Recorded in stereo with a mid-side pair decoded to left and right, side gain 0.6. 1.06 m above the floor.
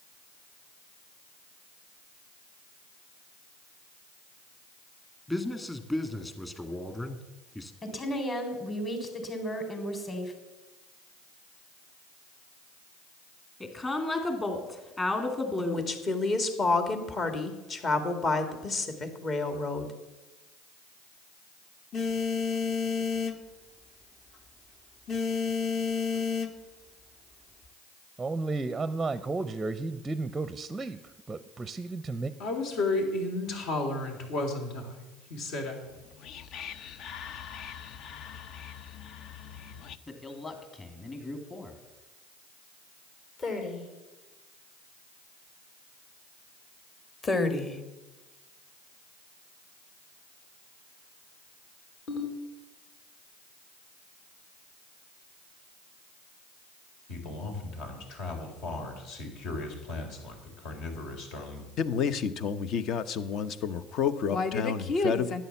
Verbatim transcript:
Business is business, Mister Waldron. He's... At ten A M, we reached the timber and were safe. It come like a bolt out of the blue. Which Phileas Fogg and party traveled by the Pacific Railroad. Only, unlike Old Year, he didn't go to sleep, but proceeded to make... I was very intolerant, wasn't I? He said, Remember. But ill luck came, and he grew poor. Thirty. Thirty. People oftentimes travel far to see curious plants like the carnivorous starling. Tim Lacey told me he got some ones from a croaker uptown. Why do the kids and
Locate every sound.
5.3 s a man speaking: 15° left, 1.8 m
7.8 s a woman speaking: 30° left, 3.5 m
13.6 s a woman speaking: 20° left, 3 m
15.6 s a woman speaking: 40° left, 2.5 m
21.9 s a phone buzzing: 45° left, 1.3 m
28.2 s a man speaking: 20° right, 0.6 m
32.4 s a woman speaking: 65° left, 3.5 m
35.8 s whispering: 60° left, 0.8 m
40.1 s a man speaking: 25° left, 3 m
43.4 s a woman speaking: 50° left, 4.5 m
47.2 s a woman speaking: 30° left, 1.8 m
52.1 s a ringtone: 55° left, 4.5 m
57.1 s a man speaking: 70° left, 3.5 m
61.8 s a man speaking: 55° left, 0.9 m
64.3 s a woman speaking: 50° left, 1.3 m